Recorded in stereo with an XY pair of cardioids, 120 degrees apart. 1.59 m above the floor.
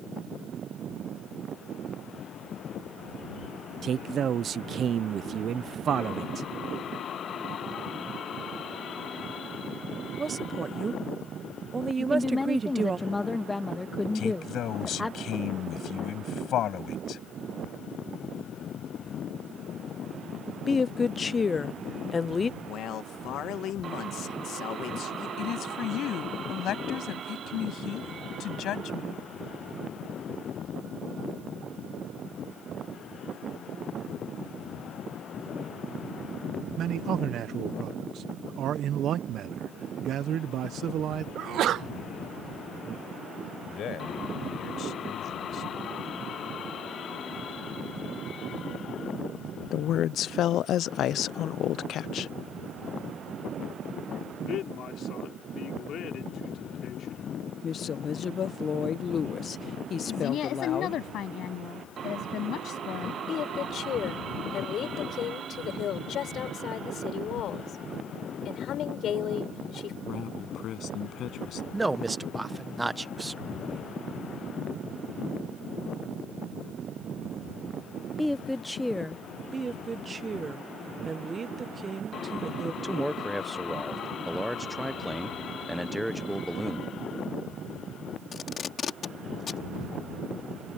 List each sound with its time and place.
3.8 s a man speaking: 50° right
10.2 s a woman speaking: 30° right
12.0 s a woman speaking: 15° left
14.2 s a man speaking: 60° left
20.7 s a woman speaking: 25° left
22.6 s a man speaking: 65° left
25.4 s a woman speaking: 65° left
36.8 s a man speaking: 60° right
41.4 s a sneeze: 60° right
43.6 s a man speaking: 55° left
49.7 s a woman speaking: 60° left
54.5 s a man speaking: 55° left
57.6 s a woman speaking: 45° left
60.1 s a woman speaking: 60° left
63.3 s a woman speaking: 55° left
70.0 s a man speaking: 60° left
71.7 s a man speaking: 15° right
78.2 s a woman speaking: 5° left
79.5 s a woman speaking: 30° right
82.8 s a man speaking: straight ahead
88.3 s tape being pulled: 40° left